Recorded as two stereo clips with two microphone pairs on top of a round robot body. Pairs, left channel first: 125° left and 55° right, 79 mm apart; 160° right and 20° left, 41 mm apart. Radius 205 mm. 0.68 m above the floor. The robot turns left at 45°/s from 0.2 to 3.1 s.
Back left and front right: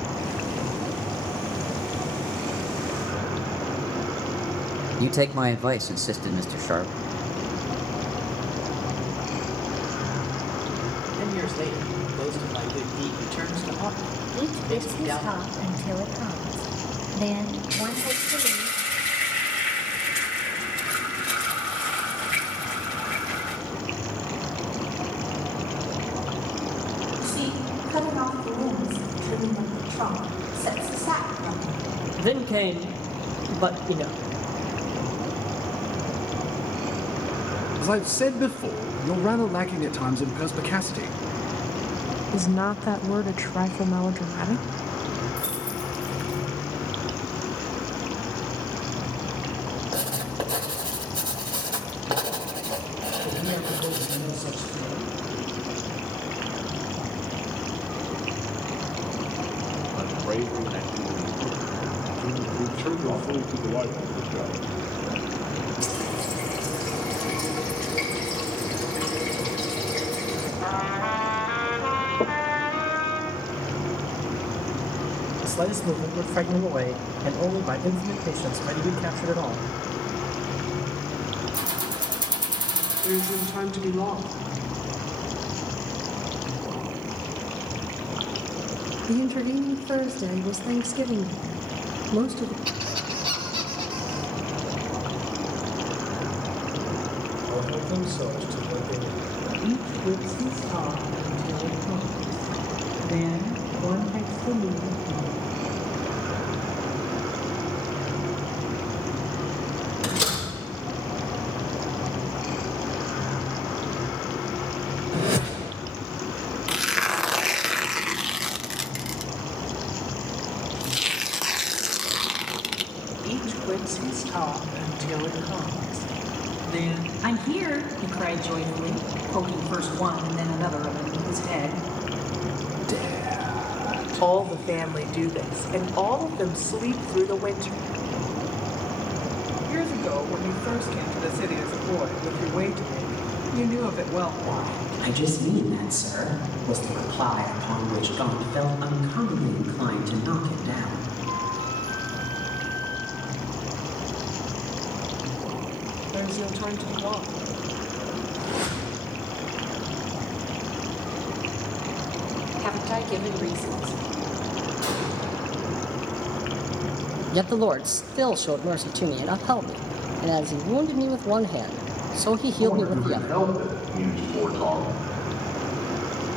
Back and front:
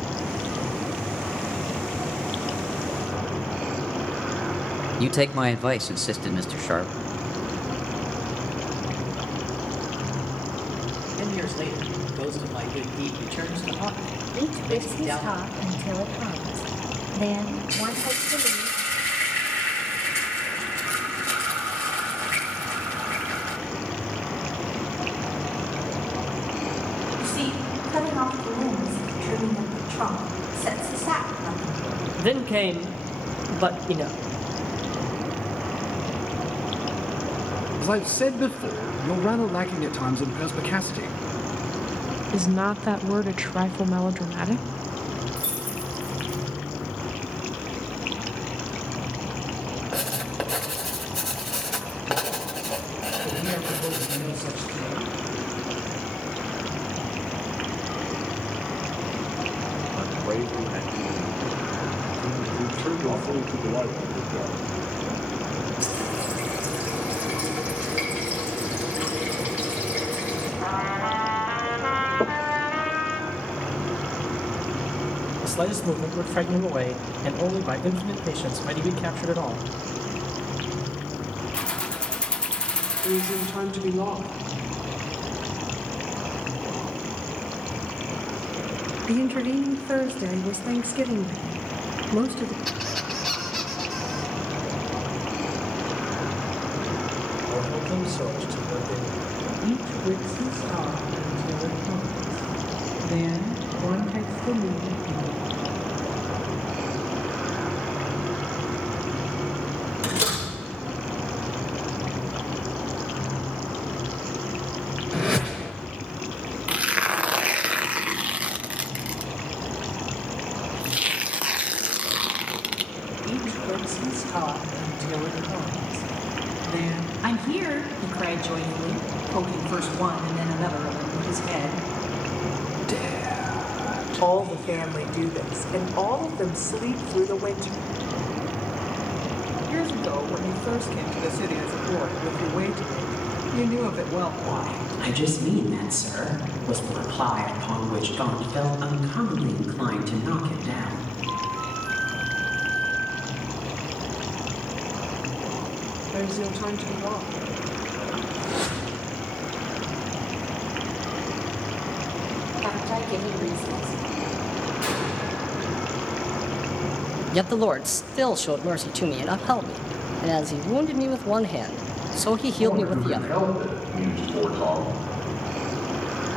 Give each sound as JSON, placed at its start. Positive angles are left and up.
{"t": 5.0, "sound": "a man speaking", "azimuth_deg": -50, "distance_m": 0.6}
{"t": 11.2, "sound": "a man speaking", "azimuth_deg": 50, "distance_m": 4.0}
{"t": 14.3, "sound": "a woman speaking", "azimuth_deg": 15, "distance_m": 1.5}
{"t": 17.7, "sound": "frying", "azimuth_deg": 25, "distance_m": 0.8}
{"t": 27.2, "sound": "a woman speaking", "azimuth_deg": -10, "distance_m": 6.0}
{"t": 32.2, "sound": "a man speaking", "azimuth_deg": -10, "distance_m": 1.0}
{"t": 37.8, "sound": "a man speaking", "azimuth_deg": 170, "distance_m": 0.9}
{"t": 42.3, "sound": "a woman speaking", "azimuth_deg": 85, "distance_m": 0.6}
{"t": 45.4, "sound": "keys jangling", "azimuth_deg": -5, "distance_m": 6.5}
{"t": 49.9, "sound": "writing", "azimuth_deg": -60, "distance_m": 1.8}
{"t": 53.2, "sound": "a man speaking", "azimuth_deg": -30, "distance_m": 4.0}
{"t": 60.0, "sound": "a man speaking", "azimuth_deg": 35, "distance_m": 1.4}
{"t": 62.7, "sound": "a man speaking", "azimuth_deg": 30, "distance_m": 2.5}
{"t": 65.8, "sound": "a running tap", "azimuth_deg": 50, "distance_m": 5.5}
{"t": 70.6, "sound": "a trumpet", "azimuth_deg": 50, "distance_m": 4.5}
{"t": 72.2, "sound": "knocking", "azimuth_deg": 90, "distance_m": 0.7}
{"t": 75.4, "sound": "a man speaking", "azimuth_deg": -50, "distance_m": 1.2}
{"t": 81.5, "sound": "keys jangling", "azimuth_deg": -90, "distance_m": 0.8}
{"t": 83.0, "sound": "a woman speaking", "azimuth_deg": 40, "distance_m": 3.5}
{"t": 89.1, "sound": "a woman speaking", "azimuth_deg": -15, "distance_m": 1.0}
{"t": 92.7, "sound": "a squeak", "azimuth_deg": -70, "distance_m": 1.5}
{"t": 97.5, "sound": "a man speaking", "azimuth_deg": -60, "distance_m": 1.6}
{"t": 99.6, "sound": "a woman speaking", "azimuth_deg": 20, "distance_m": 2.0}
{"t": 110.0, "sound": "a door slam", "azimuth_deg": 50, "distance_m": 9.5}
{"t": 115.1, "sound": "a whoosh", "azimuth_deg": -50, "distance_m": 3.0}
{"t": 116.7, "sound": "tearing paper", "azimuth_deg": 35, "distance_m": 0.8}
{"t": 123.2, "sound": "a woman speaking", "azimuth_deg": 40, "distance_m": 3.5}
{"t": 127.2, "sound": "a woman speaking", "azimuth_deg": 20, "distance_m": 3.0}
{"t": 132.9, "sound": "whispering", "azimuth_deg": -85, "distance_m": 0.8}
{"t": 134.2, "sound": "a woman speaking", "azimuth_deg": -165, "distance_m": 1.3}
{"t": 139.7, "sound": "a woman speaking", "azimuth_deg": 20, "distance_m": 1.9}
{"t": 144.4, "sound": "a woman speaking", "azimuth_deg": 0, "distance_m": 10.0}
{"t": 151.2, "sound": "a flute", "azimuth_deg": -20, "distance_m": 4.5}
{"t": 156.1, "sound": "a woman speaking", "azimuth_deg": -40, "distance_m": 1.3}
{"t": 158.4, "sound": "a whoosh", "azimuth_deg": 10, "distance_m": 9.0}
{"t": 162.6, "sound": "a woman speaking", "azimuth_deg": 40, "distance_m": 4.5}
{"t": 164.8, "sound": "an explosion", "azimuth_deg": -15, "distance_m": 4.5}
{"t": 167.3, "sound": "a man speaking", "azimuth_deg": -70, "distance_m": 0.6}
{"t": 172.6, "sound": "a man speaking", "azimuth_deg": 25, "distance_m": 4.5}